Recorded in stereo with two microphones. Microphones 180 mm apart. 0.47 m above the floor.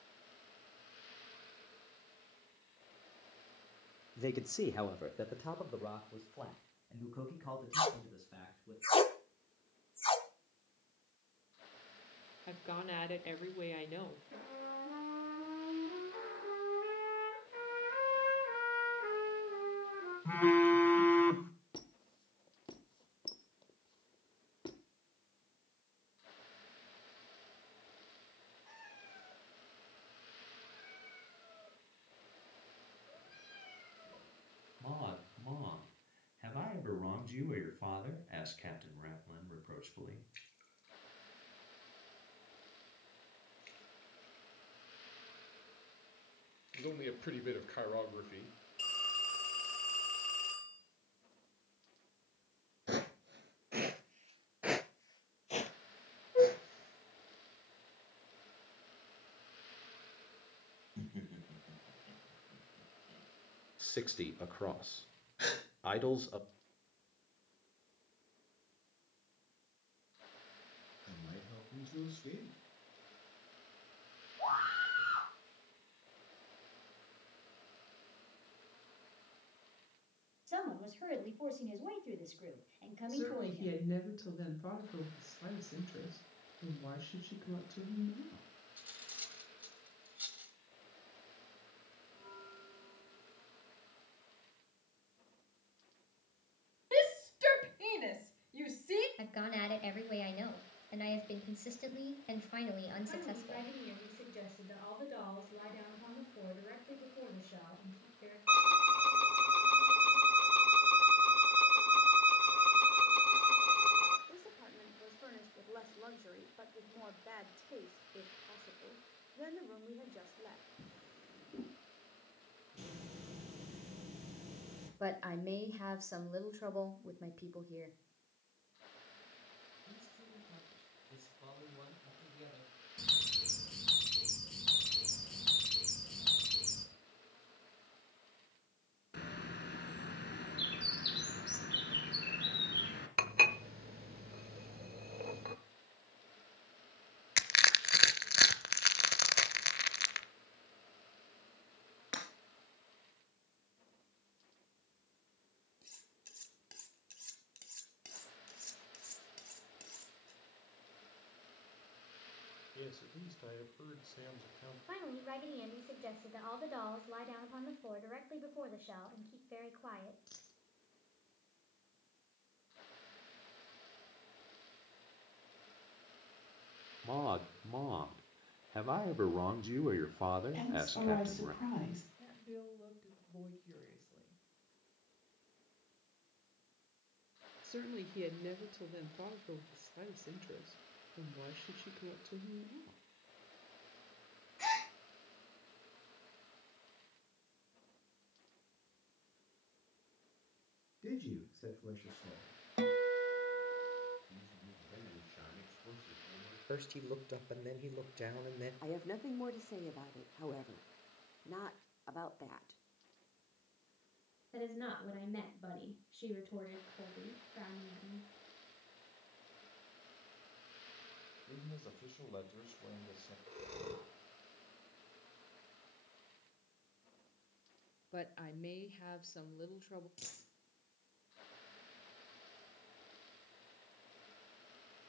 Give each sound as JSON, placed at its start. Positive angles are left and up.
{"t": 4.2, "sound": "a man speaking", "side_deg": 15, "distance_m": 0.9}
{"t": 7.7, "sound": "tape being pulled", "side_deg": 30, "distance_m": 0.9}
{"t": 12.5, "sound": "a woman speaking", "side_deg": 40, "distance_m": 1.3}
{"t": 14.3, "sound": "a trumpet", "side_deg": -60, "distance_m": 5.0}
{"t": 20.2, "sound": "a phone buzzing", "side_deg": 10, "distance_m": 1.3}
{"t": 21.7, "sound": "a squeak", "side_deg": 25, "distance_m": 1.2}
{"t": 28.6, "sound": "a cat meowing", "side_deg": -5, "distance_m": 8.5}
{"t": 34.8, "sound": "a man speaking", "side_deg": -50, "distance_m": 3.0}
{"t": 40.3, "sound": "a splash", "side_deg": 50, "distance_m": 1.8}
{"t": 46.7, "sound": "a man speaking", "side_deg": 55, "distance_m": 2.0}
{"t": 48.8, "sound": "a phone ringing", "side_deg": 40, "distance_m": 8.0}
{"t": 52.9, "sound": "footsteps", "side_deg": -70, "distance_m": 1.2}
{"t": 56.4, "sound": "a flute", "side_deg": 40, "distance_m": 0.6}
{"t": 61.0, "sound": "laughter", "side_deg": -30, "distance_m": 4.0}
{"t": 63.8, "sound": "a man speaking", "side_deg": 10, "distance_m": 1.3}
{"t": 65.4, "sound": "a gasp", "side_deg": 70, "distance_m": 2.5}
{"t": 71.0, "sound": "a man speaking", "side_deg": 25, "distance_m": 5.5}
{"t": 74.4, "sound": "a scream", "side_deg": 35, "distance_m": 4.0}
{"t": 80.5, "sound": "a woman speaking", "side_deg": -40, "distance_m": 3.0}
{"t": 83.1, "sound": "a woman speaking", "side_deg": 20, "distance_m": 5.5}
{"t": 88.8, "sound": "cutlery clinking", "side_deg": -10, "distance_m": 1.2}
{"t": 92.1, "sound": "a bell", "side_deg": -30, "distance_m": 5.5}
{"t": 96.9, "sound": "a shout", "side_deg": -45, "distance_m": 1.9}
{"t": 99.2, "sound": "a woman speaking", "side_deg": 50, "distance_m": 2.5}
{"t": 103.1, "sound": "a woman speaking", "side_deg": 45, "distance_m": 7.0}
{"t": 108.5, "sound": "a violin", "side_deg": -10, "distance_m": 0.8}
{"t": 114.3, "sound": "a woman speaking", "side_deg": -10, "distance_m": 2.0}
{"t": 120.8, "sound": "a drawer", "side_deg": -5, "distance_m": 7.5}
{"t": 122.7, "sound": "a hiss", "side_deg": -35, "distance_m": 3.5}
{"t": 125.0, "sound": "a woman speaking", "side_deg": -15, "distance_m": 2.0}
{"t": 129.9, "sound": "a man speaking", "side_deg": -30, "distance_m": 5.5}
{"t": 133.0, "sound": "a bird", "side_deg": 5, "distance_m": 2.5}
{"t": 139.1, "sound": "a bird", "side_deg": 60, "distance_m": 1.5}
{"t": 143.2, "sound": "dishes clattering", "side_deg": -55, "distance_m": 0.8}
{"t": 147.4, "sound": "crushing", "side_deg": 60, "distance_m": 0.6}
{"t": 152.1, "sound": "breaking glass", "side_deg": 85, "distance_m": 3.0}
{"t": 155.8, "sound": "cutlery clinking", "side_deg": -50, "distance_m": 1.9}
{"t": 162.8, "sound": "a man speaking", "side_deg": 25, "distance_m": 2.0}
{"t": 164.9, "sound": "a woman speaking", "side_deg": -10, "distance_m": 2.0}
{"t": 170.3, "sound": "a dropped coin", "side_deg": 20, "distance_m": 2.5}
{"t": 177.0, "sound": "a man speaking", "side_deg": -25, "distance_m": 0.9}
{"t": 180.5, "sound": "a woman speaking", "side_deg": 40, "distance_m": 4.0}
{"t": 182.2, "sound": "a woman speaking", "side_deg": 5, "distance_m": 2.5}
{"t": 187.6, "sound": "a woman speaking", "side_deg": -50, "distance_m": 1.0}
{"t": 194.6, "sound": "a gasp", "side_deg": 0, "distance_m": 5.5}
{"t": 201.0, "sound": "a man speaking", "side_deg": 15, "distance_m": 6.5}
{"t": 202.8, "sound": "a guitar", "side_deg": -75, "distance_m": 0.6}
{"t": 204.3, "sound": "a man speaking", "side_deg": -15, "distance_m": 6.5}
{"t": 206.7, "sound": "a man speaking", "side_deg": -50, "distance_m": 1.2}
{"t": 208.8, "sound": "a woman speaking", "side_deg": 15, "distance_m": 0.9}
{"t": 214.5, "sound": "a woman speaking", "side_deg": 15, "distance_m": 7.0}
{"t": 221.5, "sound": "a man speaking", "side_deg": 30, "distance_m": 2.5}
{"t": 223.5, "sound": "breathing", "side_deg": -35, "distance_m": 1.9}
{"t": 228.1, "sound": "a woman speaking", "side_deg": 45, "distance_m": 0.9}
{"t": 230.2, "sound": "a dropped coin", "side_deg": 35, "distance_m": 5.0}